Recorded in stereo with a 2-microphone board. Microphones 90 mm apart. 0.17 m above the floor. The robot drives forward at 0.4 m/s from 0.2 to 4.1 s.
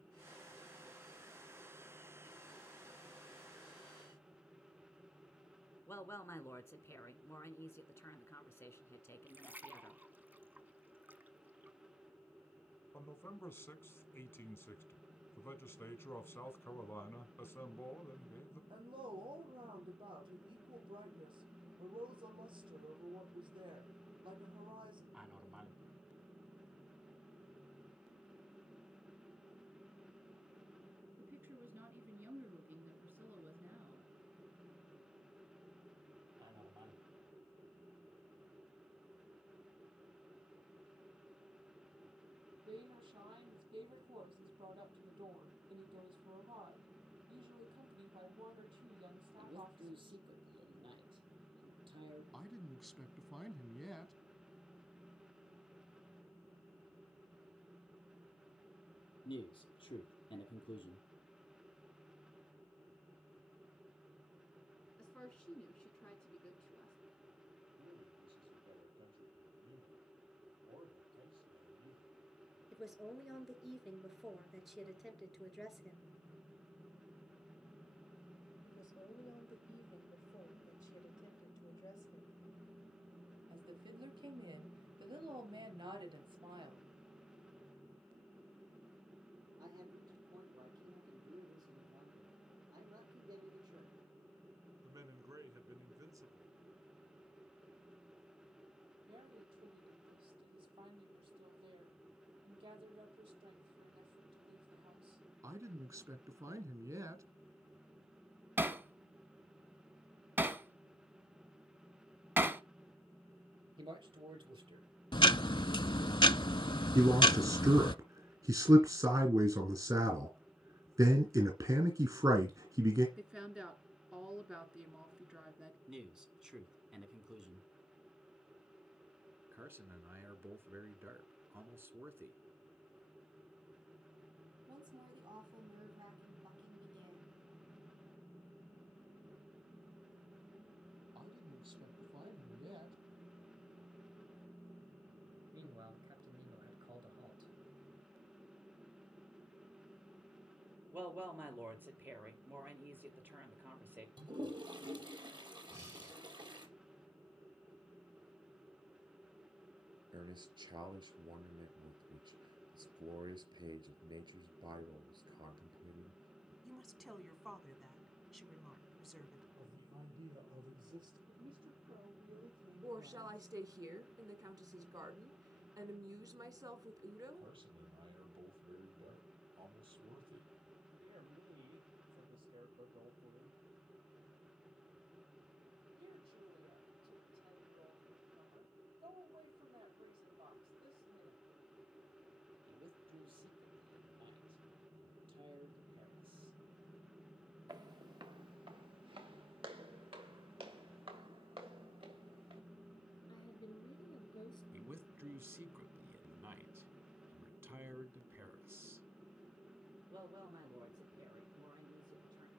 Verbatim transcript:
Well, well, my lord, said Parry, more uneasy at the turn the conversation had taken than the other. On November sixth, eighteen sixty, the legislature of South Carolina assembled and gave the... And lo, all round about in equal brightness arose a luster over what was there, like a horizon. Anormal. The picture was not even younger looking than Priscilla was now. Anormal. Rain or shine, his favorite horse is brought up to the door, and he goes for a ride, usually accompanied by one or two young staff officers. Withdrew secretly at night. Tired. I didn't expect to find him yet. News, truth, and a conclusion. As far as she knew, she tried to be good to us. This is a better country for you. Or the case for you. It was only on the evening before that she had attempted to address him. It was only on the evening before that she had attempted to address him. As the fiddler came in, the little old man nodded and smiled. I have reached a point where I cannot endure this any longer. I left you then to the church. The men in gray had been invincible. Mary attributed this to his finding her still there, and gathered up her strength for an effort to leave the house. I didn't expect to find him yet. He marched towards Worcester. He lost a stirrup. He slipped sideways on the saddle. Then, in a panicky fright, he began... They found out all about the Amalfi Drive that... News, truth, and a conclusion. Carson and I are both very dark, almost swarthy. Once more the awful nerve-wracking bucking began. I didn't expect to find him yet. Meanwhile, Captain Nemo had called a halt. Well, well, my lord, said Parry, more uneasy at the turn of the conversation. Ernest childish wonderment with which this glorious page of nature's Bible was contemplated. You must tell your father that, she remarked reservedly. Of the idea of existence. Mister Crow really came Or shall I stay here, in the Countess's garden, and amuse myself with Udo? Carson and I are both very dark, almost swarthy. Dear me, said the Scarecrow dolefully. Dear Julia, to tell you all for the cover, go away from that brazen box this minute. He withdrew secretly at night, tired and careless. I have been reading of ghosts. He withdrew secretly at night and retired to Paris. Well, well, my lord, said Parry, more uneasy at the turn of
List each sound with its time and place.
5.9 s a woman speaking: 25° left (ahead or behind), 1.5 m
9.3 s a splash: 20° right (ahead or behind), 0.7 m
12.9 s a man speaking: 25° left (ahead or behind), 1.6 m
18.7 s a woman speaking: 70° right (ahead or behind), 5.5 m
25.1 s a man speaking: 10° right (ahead or behind), 1.1 m
31.2 s a woman speaking: 25° right (ahead or behind), 1.6 m
36.4 s a man speaking: 50° right (ahead or behind), 4 m
42.6 s a woman speaking: 75° right (ahead or behind), 5.5 m
49.4 s a man speaking: 70° right (ahead or behind), 6 m
52.3 s a man speaking: centre (ahead or behind), 1.0 m
59.2 s a man speaking: 60° left (ahead or behind), 4 m
65.0 s a woman speaking: 10° left (ahead or behind), 2.5 m
67.8 s a man speaking: 75° right (ahead or behind), 6 m
72.7 s a woman speaking: centre (ahead or behind), 3.5 m
78.7 s a woman speaking: 35° left (ahead or behind), 4.5 m
83.5 s a woman speaking: 65° right (ahead or behind), 3.5 m
89.6 s a man speaking: 55° right (ahead or behind), 3.5 m
94.8 s a man speaking: 40° right (ahead or behind), 1.4 m
99.1 s a woman speaking: 80° right, 6 m
105.4 s a man speaking: 40° right (ahead or behind), 1.6 m
108.6 s hammering: 25° right (ahead or behind), 0.9 m
113.8 s a man speaking: 70° right (ahead or behind), 4 m
115.1 s ticking: 65° left (ahead or behind), 0.6 m
117.0 s a man speaking: 45° right (ahead or behind), 2.5 m
123.2 s a woman speaking: 10° right (ahead or behind), 2 m
125.9 s a man speaking: 10° right (ahead or behind), 1.9 m
129.5 s a man speaking: 25° right (ahead or behind), 1.6 m
134.7 s a woman speaking: 60° right (ahead or behind), 4.5 m
141.2 s a man speaking: 75° right (ahead or behind), 4.5 m
145.5 s a man speaking: 60° right (ahead or behind), 3 m
150.9 s a woman speaking: 20° right (ahead or behind), 3 m
154.2 s a toilet flushing: 60° right (ahead or behind), 4 m
155.7 s breathing: 35° right (ahead or behind), 1.5 m
160.1 s a man speaking: 60° right (ahead or behind), 3 m
166.6 s a woman speaking: centre (ahead or behind), 1.3 m
169.6 s a man speaking: 60° right (ahead or behind), 3.5 m
171.3 s a woman speaking: 75° right (ahead or behind), 5.5 m
172.8 s a woman speaking: 45° right (ahead or behind), 2.0 m
177.3 s a man speaking: 75° right (ahead or behind), 4.5 m
181.0 s a man speaking: 75° right (ahead or behind), 5 m
186.0 s a woman speaking: 80° right, 7 m
192.7 s a man speaking: 75° right (ahead or behind), 5 m
197.7 s footsteps: 50° right (ahead or behind), 1.0 m; by 202.6 s 85° right, 4.5 m
203.3 s a woman speaking: 55° left (ahead or behind), 3 m
204.7 s a man speaking: 25° right (ahead or behind), 1.1 m
210.1 s a woman speaking: 55° right (ahead or behind), 1.9 m